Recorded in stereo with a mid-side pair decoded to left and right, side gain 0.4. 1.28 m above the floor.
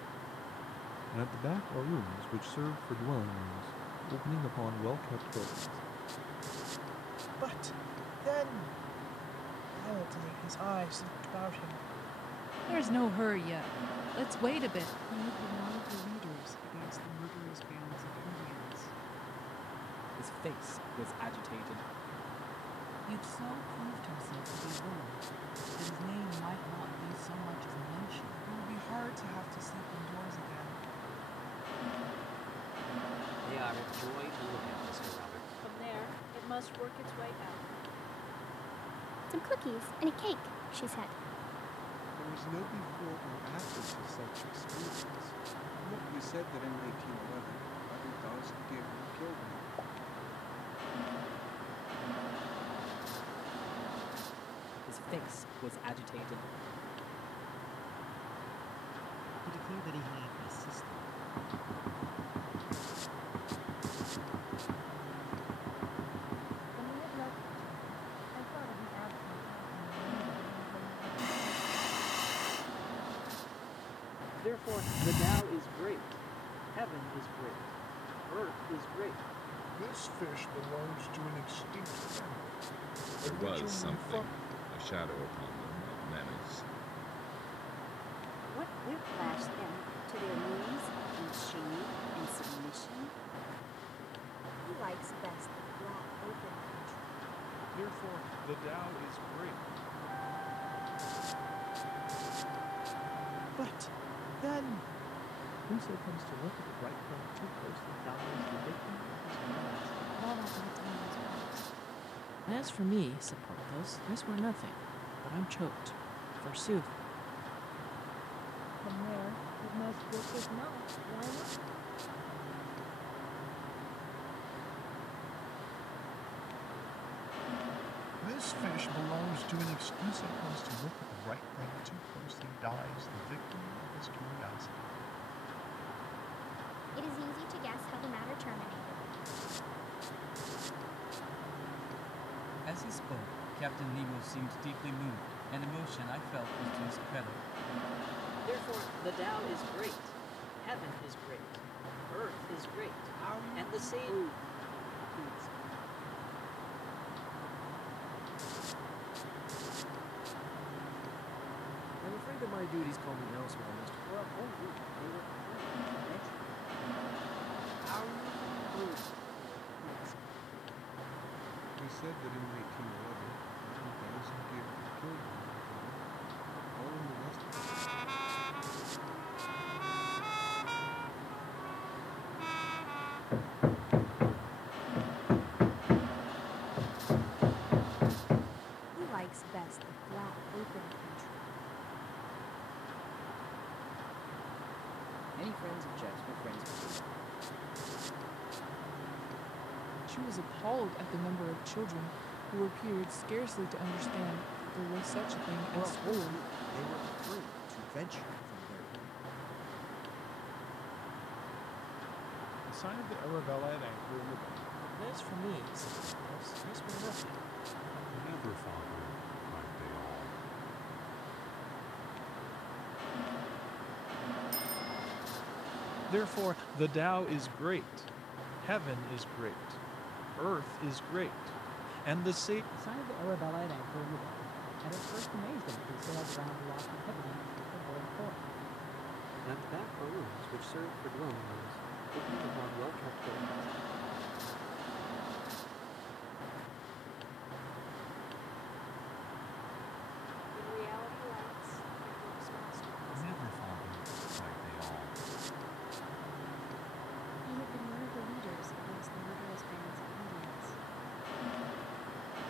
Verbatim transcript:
And at the back are rooms which serve for dwelling rooms, opening upon well-kept gardens. But then, quietly his eyes looked about him. There's no hurry yet. Let's wait a bit. He would be one of the leaders against the murderous bands of Indians. His face was agitated. You've so proved himself to be willing that his name might not be so much as mentioned. It would be hard to have to sleep indoors again. They are a joy to look at, Mister Robert. From there, it must work its way out. Some cookies and a cake, she said. There was no before or after to such experience. You said that in nineteen eleven, eleven thousand deer were killed in it. His face was agitated. He declared that he had a sister. Therefore, the Tao is great, heaven is great, earth is great. This fish belongs to an extinct family. There was something, a shadow upon them of menace. What whiplashed them to their knees in shame and submission? He likes best the flat, open country. Therefore, the Tao is great. But then, whoso comes to look at the bright point too closely dies the victim of his plans. Not often the time is past. And as for me, said Porthos, this were nothing, but I'm choked, forsooth. From there, it must work as not, why not? This fish belongs to an exclusive comes to look at the right thing too closely dies the victim of his curiosity. It is easy to guess how the matter terminated. As he spoke, Captain Nemo seemed deeply moved, and emotion I felt was to his credit. Therefore, the Tao is great, heaven is great, earth is great, and the same... Please. I'm afraid that my duties call me elsewhere, Mister Well, oh, good. We said that in nineteen eleven, eleven thousand deer were killed in all in the west. He likes best the flat, open country. Any friends of Jeff's were friends with you. She was appalled at the number of children who appeared scarcely to understand that there was such a thing as school. They were afraid to venture from their home. The sign of the Arabella at anchor in the bay. As for me, said Porthos, this were nothing. Never, father, cried they all. Therefore, the Tao is great, heaven is great, earth is great, and the sea... The sign of the Arabella at anchor in the bay had at first amazed them as they sailed around the lofty headland of Bold Port. And at the back are rooms which served for dwelling rooms, opening upon well-kept gardens. In reality lights, it works masterpiece. Never, father, cried they all. He had been one of the leaders against the murderous bands of Indians.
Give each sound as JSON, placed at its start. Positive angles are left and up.
{"t": 1.1, "sound": "a man speaking", "azimuth_deg": 45}
{"t": 7.4, "sound": "a woman speaking", "azimuth_deg": -60}
{"t": 12.7, "sound": "a woman speaking", "azimuth_deg": -5}
{"t": 15.1, "sound": "a woman speaking", "azimuth_deg": 40}
{"t": 20.2, "sound": "a man speaking", "azimuth_deg": -20}
{"t": 23.1, "sound": "a woman speaking", "azimuth_deg": -45}
{"t": 28.5, "sound": "a woman speaking", "azimuth_deg": -30}
{"t": 33.5, "sound": "a man speaking", "azimuth_deg": -45}
{"t": 35.6, "sound": "a woman speaking", "azimuth_deg": 60}
{"t": 39.3, "sound": "a woman speaking", "azimuth_deg": 0}
{"t": 42.2, "sound": "a man speaking", "azimuth_deg": 10}
{"t": 46.1, "sound": "a man speaking", "azimuth_deg": 50}
{"t": 49.8, "sound": "a pop", "azimuth_deg": 45}
{"t": 54.9, "sound": "a man speaking", "azimuth_deg": 50}
{"t": 59.5, "sound": "a man speaking", "azimuth_deg": -30}
{"t": 61.4, "sound": "knocking", "azimuth_deg": -50}
{"t": 66.8, "sound": "a woman speaking", "azimuth_deg": 65}
{"t": 71.2, "sound": "breathing", "azimuth_deg": 50}
{"t": 74.4, "sound": "a man speaking", "azimuth_deg": 20}
{"t": 79.8, "sound": "a man speaking", "azimuth_deg": 15}
{"t": 83.2, "sound": "a man speaking", "azimuth_deg": -20}
{"t": 88.5, "sound": "a woman speaking", "azimuth_deg": 5}
{"t": 94.7, "sound": "a woman speaking", "azimuth_deg": 0}
{"t": 97.7, "sound": "a man speaking", "azimuth_deg": 55}
{"t": 100.1, "sound": "a flute", "azimuth_deg": -10}
{"t": 103.6, "sound": "a woman speaking", "azimuth_deg": -40}
{"t": 105.7, "sound": "a man speaking", "azimuth_deg": 55}
{"t": 110.2, "sound": "a woman speaking", "azimuth_deg": 60}
{"t": 112.5, "sound": "a woman speaking", "azimuth_deg": -20}
{"t": 118.8, "sound": "a woman speaking", "azimuth_deg": 55}
{"t": 120.3, "sound": "a woman speaking", "azimuth_deg": -60}
{"t": 128.2, "sound": "a man speaking", "azimuth_deg": -55}
{"t": 130.0, "sound": "a man speaking", "azimuth_deg": 0}
{"t": 137.0, "sound": "a woman speaking", "azimuth_deg": 40}
{"t": 142.7, "sound": "a man speaking", "azimuth_deg": -5}
{"t": 148.4, "sound": "a man speaking", "azimuth_deg": 0}
{"t": 153.2, "sound": "a woman speaking", "azimuth_deg": -30}
{"t": 162.0, "sound": "a man speaking", "azimuth_deg": 10}
{"t": 164.1, "sound": "a man speaking", "azimuth_deg": 65}
{"t": 167.8, "sound": "a woman speaking", "azimuth_deg": -55}
{"t": 171.8, "sound": "a man speaking", "azimuth_deg": -45}
{"t": 177.5, "sound": "a trumpet", "azimuth_deg": -25}
{"t": 183.3, "sound": "hammering", "azimuth_deg": 25}
{"t": 189.0, "sound": "a woman speaking", "azimuth_deg": -15}
{"t": 195.4, "sound": "a man speaking", "azimuth_deg": -35}
{"t": 200.1, "sound": "a woman speaking", "azimuth_deg": -30}
{"t": 205.7, "sound": "a man speaking", "azimuth_deg": -30}
{"t": 212.7, "sound": "a man speaking", "azimuth_deg": 60}
{"t": 215.0, "sound": "a woman speaking", "azimuth_deg": -35}
{"t": 218.1, "sound": "a man speaking", "azimuth_deg": 55}
{"t": 224.5, "sound": "a bicycle bell", "azimuth_deg": -40}
{"t": 226.1, "sound": "a man speaking", "azimuth_deg": -10}
{"t": 232.7, "sound": "a man speaking", "azimuth_deg": -45}
{"t": 239.4, "sound": "a man speaking", "azimuth_deg": -65}
{"t": 250.6, "sound": "a woman speaking", "azimuth_deg": 25}
{"t": 253.1, "sound": "a man speaking", "azimuth_deg": 25}
{"t": 257.5, "sound": "a woman speaking", "azimuth_deg": -10}